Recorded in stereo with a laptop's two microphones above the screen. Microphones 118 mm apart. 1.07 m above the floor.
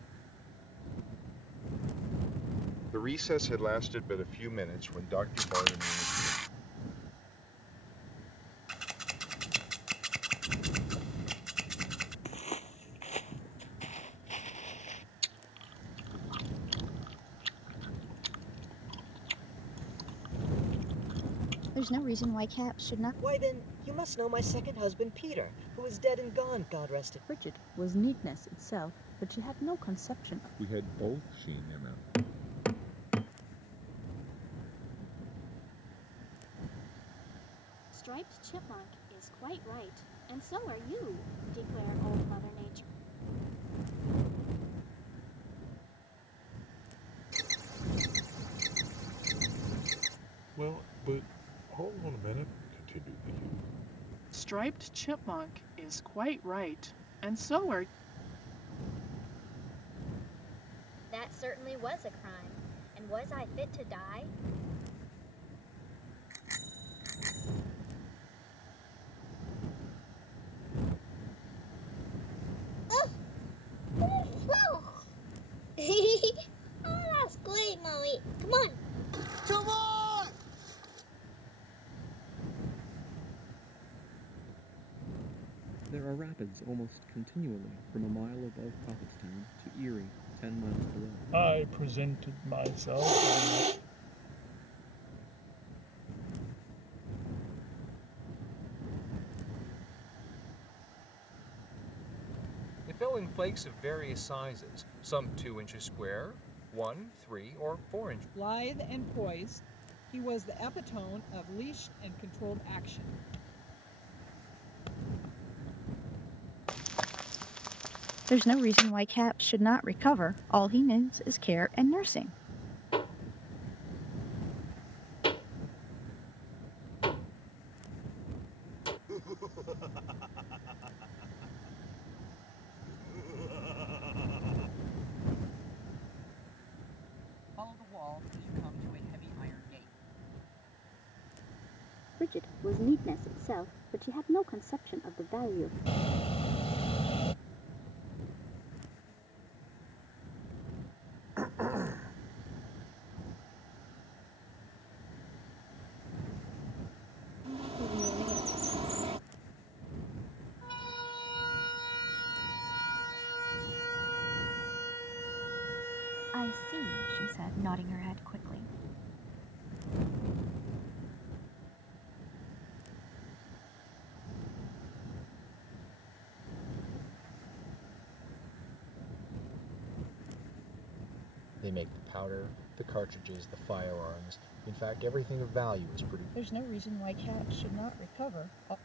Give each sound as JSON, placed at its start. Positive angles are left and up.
{"t": 2.9, "sound": "a man speaking", "side_deg": 5}
{"t": 5.4, "sound": "a camera shutter", "side_deg": 0}
{"t": 8.7, "sound": "scissors", "side_deg": -5}
{"t": 12.2, "sound": "footsteps", "side_deg": 65}
{"t": 15.2, "sound": "chewing", "side_deg": -55}
{"t": 21.8, "sound": "a woman speaking", "side_deg": 35}
{"t": 23.2, "sound": "a man speaking", "side_deg": -80}
{"t": 27.3, "sound": "a woman speaking", "side_deg": 25}
{"t": 30.6, "sound": "a man speaking", "side_deg": -40}
{"t": 32.1, "sound": "knocking", "side_deg": 10}
{"t": 37.9, "sound": "a woman speaking", "side_deg": 45}
{"t": 47.3, "sound": "an alarm", "side_deg": -30}
{"t": 50.6, "sound": "a man speaking", "side_deg": -80}
{"t": 54.3, "sound": "a woman speaking", "side_deg": 0}
{"t": 61.1, "sound": "a woman speaking", "side_deg": -5}
{"t": 66.3, "sound": "a bicycle bell", "side_deg": -25}
{"t": 72.9, "sound": "a child speaking", "side_deg": 55}
{"t": 79.1, "sound": "a shout", "side_deg": -35}
{"t": 85.9, "sound": "a man speaking", "side_deg": -15}
{"t": 91.3, "sound": "a woman speaking", "side_deg": -85}
{"t": 92.7, "sound": "a hiss", "side_deg": -65}
{"t": 102.9, "sound": "a man speaking", "side_deg": 0}
{"t": 108.3, "sound": "a woman speaking", "side_deg": 65}
{"t": 113.3, "sound": "a thud", "side_deg": 60}
{"t": 116.7, "sound": "frying", "side_deg": 10}
{"t": 118.3, "sound": "a woman speaking", "side_deg": 15}
{"t": 122.9, "sound": "hammering", "side_deg": 50}
{"t": 129.1, "sound": "laughter", "side_deg": -25}
{"t": 137.6, "sound": "a man speaking", "side_deg": -15}
{"t": 142.2, "sound": "a woman speaking", "side_deg": 20}
{"t": 145.9, "sound": "a bird", "side_deg": 55}
{"t": 151.4, "sound": "throat clearing", "side_deg": -20}
{"t": 157.4, "sound": "a bird", "side_deg": -55}
{"t": 160.6, "sound": "a siren", "side_deg": 45}
{"t": 166.3, "sound": "a woman speaking", "side_deg": -15}
{"t": 181.6, "sound": "a man speaking", "side_deg": -45}
{"t": 186.3, "sound": "a woman speaking", "side_deg": 65}